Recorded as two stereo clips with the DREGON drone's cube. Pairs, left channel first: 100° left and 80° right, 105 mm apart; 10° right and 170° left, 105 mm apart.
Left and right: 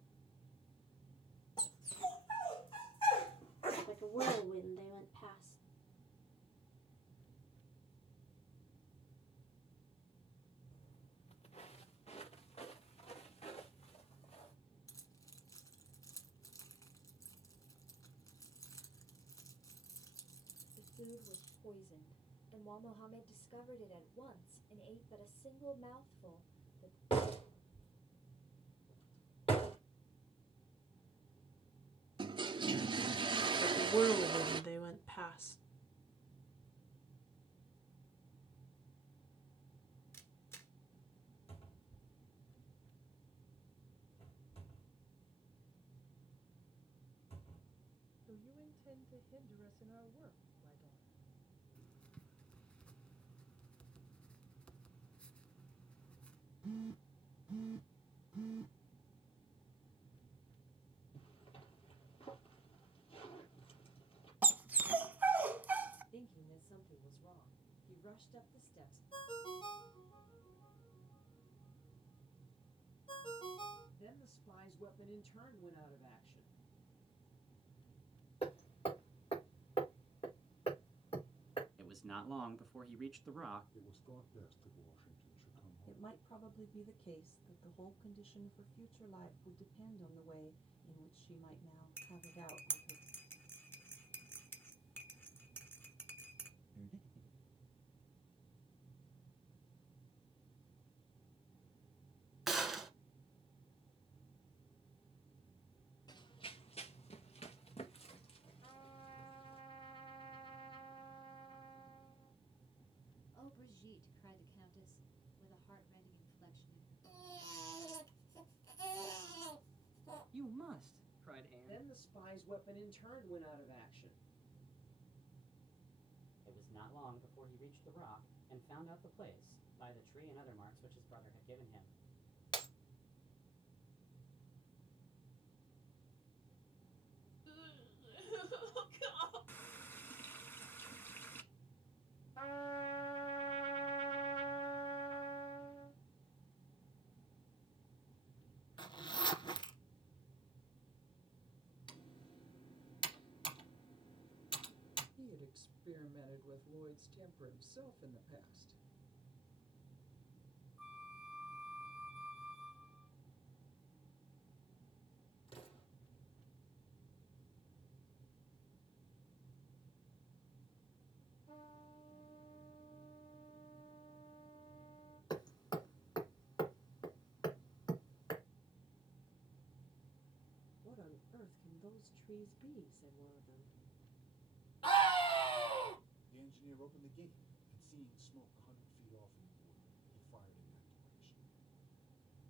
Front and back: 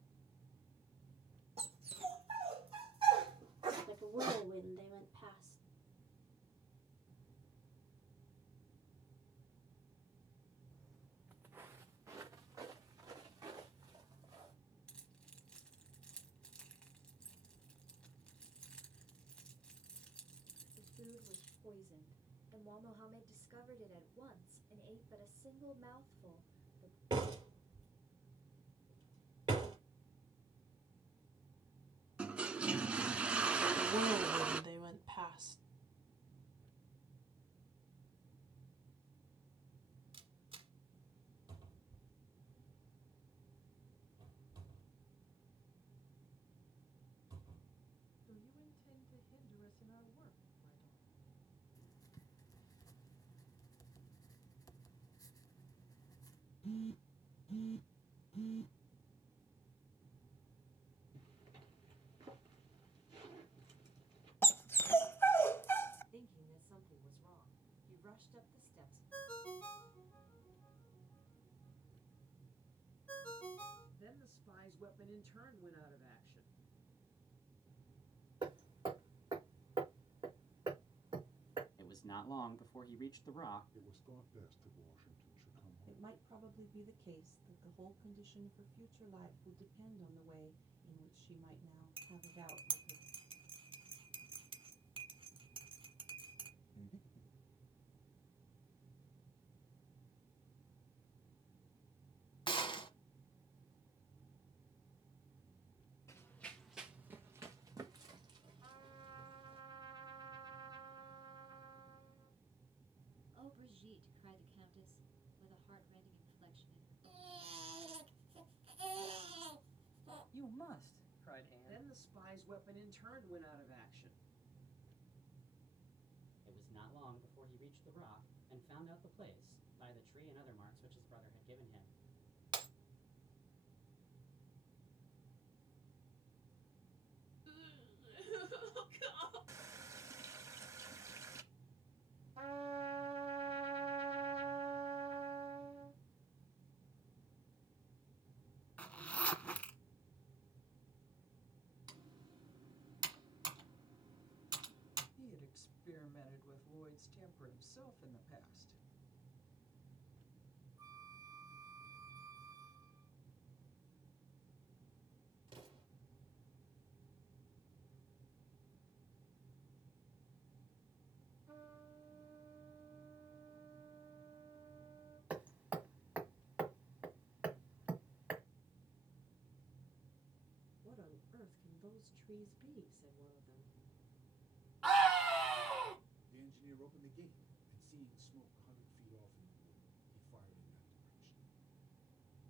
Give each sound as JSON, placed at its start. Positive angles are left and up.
{"t": 1.6, "sound": "a dog barking", "azimuth_deg": 145, "distance_m": 4.0}
{"t": 3.9, "sound": "a woman speaking", "azimuth_deg": 125, "distance_m": 4.0}
{"t": 10.7, "sound": "footsteps", "azimuth_deg": 60, "distance_m": 0.5}
{"t": 14.9, "sound": "keys jangling", "azimuth_deg": 65, "distance_m": 1.1}
{"t": 20.8, "sound": "a woman speaking", "azimuth_deg": 115, "distance_m": 3.0}
{"t": 27.1, "sound": "a door slam", "azimuth_deg": 130, "distance_m": 5.0}
{"t": 32.2, "sound": "a toilet flushing", "azimuth_deg": -110, "distance_m": 0.6}
{"t": 33.6, "sound": "a woman speaking", "azimuth_deg": 160, "distance_m": 1.6}
{"t": 40.1, "sound": "a camera shutter", "azimuth_deg": 160, "distance_m": 1.3}
{"t": 41.5, "sound": "a cupboard door", "azimuth_deg": 120, "distance_m": 5.0}
{"t": 48.3, "sound": "a woman speaking", "azimuth_deg": -15, "distance_m": 2.0}
{"t": 51.8, "sound": "writing", "azimuth_deg": 25, "distance_m": 0.7}
{"t": 56.6, "sound": "a phone buzzing", "azimuth_deg": 0, "distance_m": 1.8}
{"t": 61.1, "sound": "a zipper", "azimuth_deg": 125, "distance_m": 4.0}
{"t": 64.4, "sound": "a dog barking", "azimuth_deg": -40, "distance_m": 0.5}
{"t": 66.1, "sound": "a woman speaking", "azimuth_deg": 100, "distance_m": 2.5}
{"t": 69.1, "sound": "a ringtone", "azimuth_deg": 65, "distance_m": 1.3}
{"t": 74.0, "sound": "a woman speaking", "azimuth_deg": 105, "distance_m": 3.5}
{"t": 78.4, "sound": "hammering", "azimuth_deg": 125, "distance_m": 4.5}
{"t": 81.8, "sound": "a man speaking", "azimuth_deg": 10, "distance_m": 1.8}
{"t": 83.7, "sound": "a man speaking", "azimuth_deg": 120, "distance_m": 3.5}
{"t": 85.9, "sound": "a woman speaking", "azimuth_deg": 120, "distance_m": 4.5}
{"t": 92.0, "sound": "cutlery clinking", "azimuth_deg": 165, "distance_m": 1.3}
{"t": 96.8, "sound": "breathing", "azimuth_deg": 5, "distance_m": 1.2}
{"t": 102.5, "sound": "a gunshot", "azimuth_deg": 5, "distance_m": 1.2}
{"t": 106.1, "sound": "running footsteps", "azimuth_deg": 50, "distance_m": 1.2}
{"t": 108.6, "sound": "a trumpet", "azimuth_deg": 125, "distance_m": 2.5}
{"t": 113.3, "sound": "a woman speaking", "azimuth_deg": 155, "distance_m": 2.5}
{"t": 117.0, "sound": "a baby crying", "azimuth_deg": 155, "distance_m": 2.5}
{"t": 120.3, "sound": "a man speaking", "azimuth_deg": 0, "distance_m": 1.8}
{"t": 121.7, "sound": "a woman speaking", "azimuth_deg": 120, "distance_m": 3.0}
{"t": 126.5, "sound": "a man speaking", "azimuth_deg": 135, "distance_m": 3.5}
{"t": 132.5, "sound": "breaking glass", "azimuth_deg": 135, "distance_m": 1.6}
{"t": 137.5, "sound": "crying", "azimuth_deg": 135, "distance_m": 4.5}
{"t": 139.5, "sound": "a running tap", "azimuth_deg": 145, "distance_m": 0.8}
{"t": 142.4, "sound": "a trumpet", "azimuth_deg": 145, "distance_m": 2.5}
{"t": 148.8, "sound": "a zipper", "azimuth_deg": 65, "distance_m": 0.8}
{"t": 151.9, "sound": "typing on a keyboard", "azimuth_deg": 130, "distance_m": 2.0}
{"t": 155.2, "sound": "a woman speaking", "azimuth_deg": -65, "distance_m": 1.8}
{"t": 160.8, "sound": "a flute", "azimuth_deg": -160, "distance_m": 0.9}
{"t": 165.5, "sound": "an explosion", "azimuth_deg": 130, "distance_m": 4.5}
{"t": 171.5, "sound": "a trumpet", "azimuth_deg": 110, "distance_m": 3.0}
{"t": 175.3, "sound": "hammering", "azimuth_deg": 100, "distance_m": 1.5}
{"t": 180.8, "sound": "a woman speaking", "azimuth_deg": 130, "distance_m": 3.0}
{"t": 184.8, "sound": "a scream", "azimuth_deg": 85, "distance_m": 2.0}
{"t": 186.3, "sound": "a man speaking", "azimuth_deg": 115, "distance_m": 3.5}